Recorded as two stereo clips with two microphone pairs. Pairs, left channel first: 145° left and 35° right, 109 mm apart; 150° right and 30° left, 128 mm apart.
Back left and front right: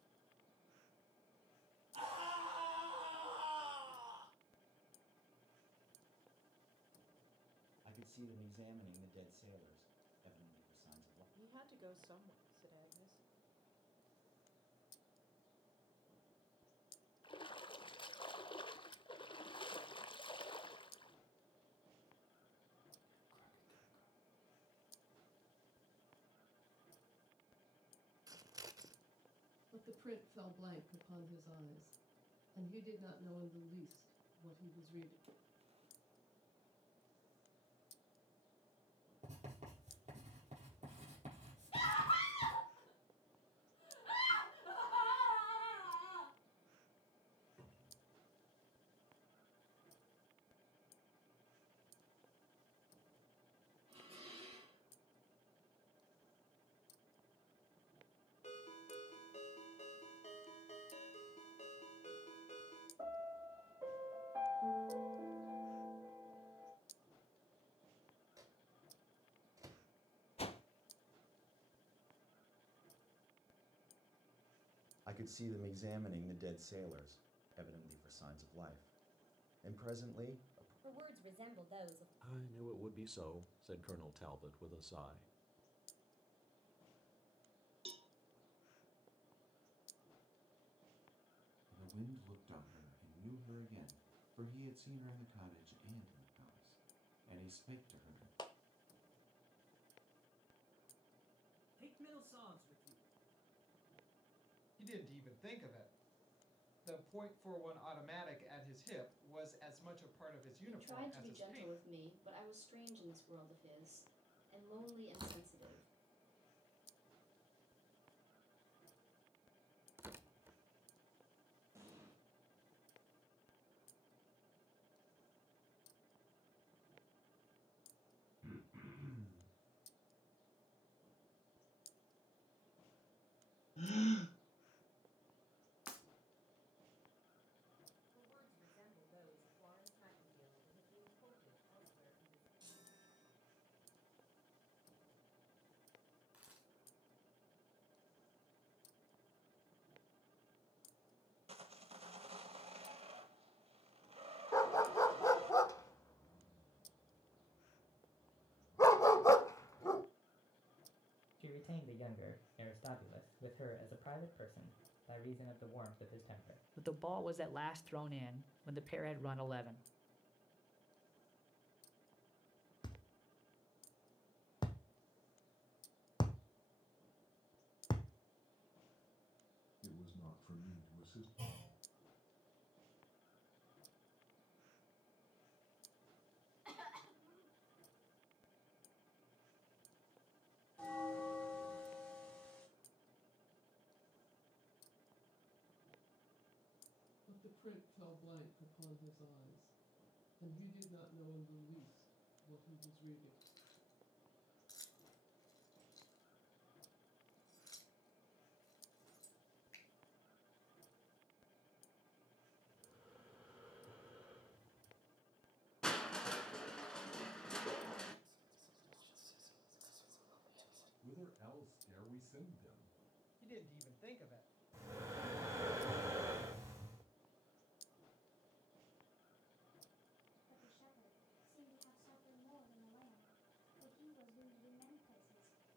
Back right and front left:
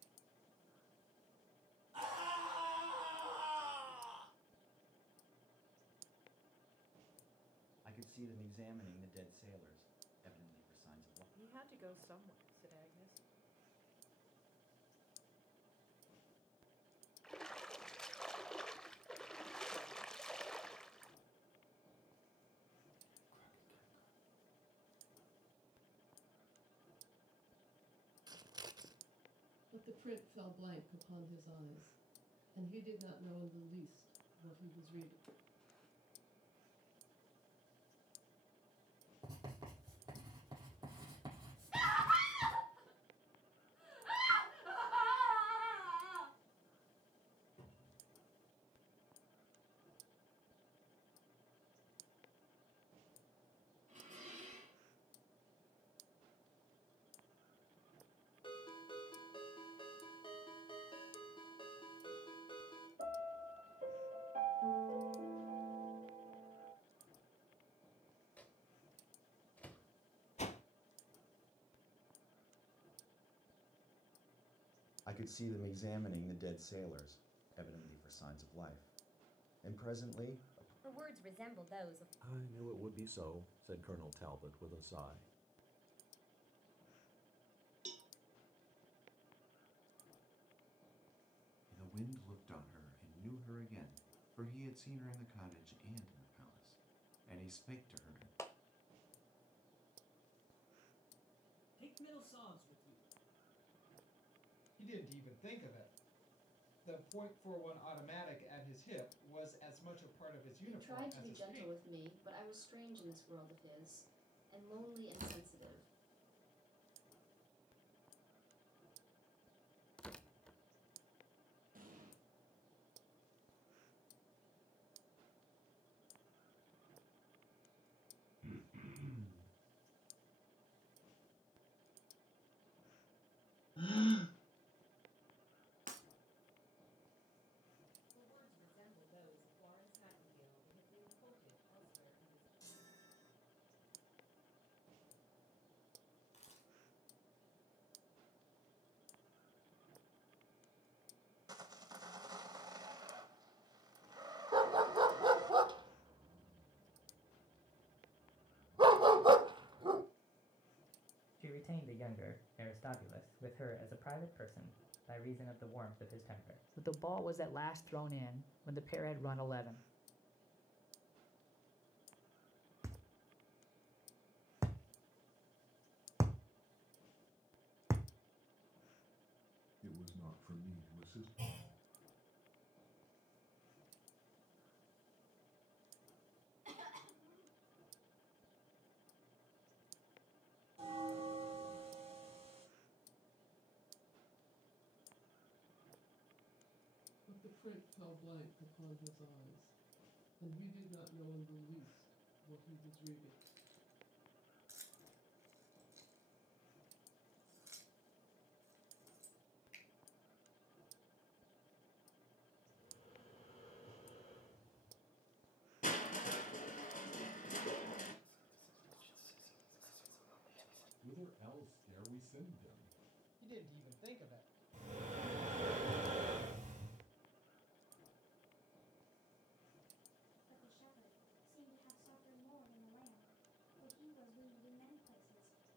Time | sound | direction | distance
1.9 | a scream | 20° right | 3.5 m
7.8 | a man speaking | 45° right | 2.5 m
11.3 | a woman speaking | 30° right | 1.4 m
17.2 | a splash | 125° left | 0.5 m
23.1 | whispering | 170° right | 3 m
28.3 | scissors | 5° left | 0.5 m
29.7 | a woman speaking | 25° left | 4.5 m
35.2 | a splash | 60° right | 1.5 m
39.2 | writing | 25° right | 5.5 m
41.7 | a scream | 120° left | 3 m
47.6 | a cupboard door | 110° right | 4 m
53.9 | dishes clattering | 5° left | 4.5 m
58.4 | a ringtone | 160° left | 2 m
63.0 | a piano | 30° left | 5.5 m
68.4 | a microwave | 75° right | 1.3 m
70.4 | a whoosh | 175° left | 0.7 m
75.1 | a man speaking | 90° right | 1.5 m
80.8 | a woman speaking | 50° right | 1.4 m
82.2 | a man speaking | 50° left | 0.9 m
87.8 | a cowbell | straight ahead | 0.6 m
91.7 | a man speaking | 60° right | 3 m
98.4 | a clap | 150° left | 1.1 m
101.8 | a man speaking | 100° right | 4 m
104.8 | a woman speaking | 125° right | 3 m
110.7 | a woman speaking | 25° right | 5.5 m
115.1 | tearing paper | 15° left | 1.9 m
120.0 | tearing paper | 70° right | 0.6 m
121.8 | an explosion | 35° left | 2.5 m
128.4 | throat clearing | 25° left | 3.5 m
133.8 | a gasp | 160° left | 1.3 m
135.9 | breaking glass | 45° left | 2.5 m
138.1 | a woman speaking | 155° right | 4 m
142.6 | a chime | 85° right | 2.5 m
146.3 | a camera shutter | 110° right | 3 m
151.5 | sawing | 20° right | 0.9 m
154.5 | a dog barking | 85° left | 0.7 m
161.4 | a man speaking | 145° left | 1.4 m
166.8 | a man speaking | 130° right | 0.8 m
172.8 | a thud | 100° left | 1.1 m
179.8 | a man speaking | 105° left | 2 m
181.4 | a clunk | 5° left | 5.5 m
186.7 | a cough | 50° left | 3.5 m
190.8 | a bell | 70° left | 2.5 m
197.3 | a woman speaking | 170° left | 3.5 m
203.4 | keys jangling | 95° left | 1.5 m
209.7 | a finger snap | 150° right | 2 m
212.7 | breathing | 110° right | 3.5 m
215.8 | crushing | 130° right | 1.5 m
218.2 | whispering | 70° right | 1.5 m
221.0 | a man speaking | 30° left | 2.5 m
223.4 | a woman speaking | 80° left | 2 m
224.7 | breathing | 30° left | 2.5 m
230.5 | a woman speaking | straight behind | 3.5 m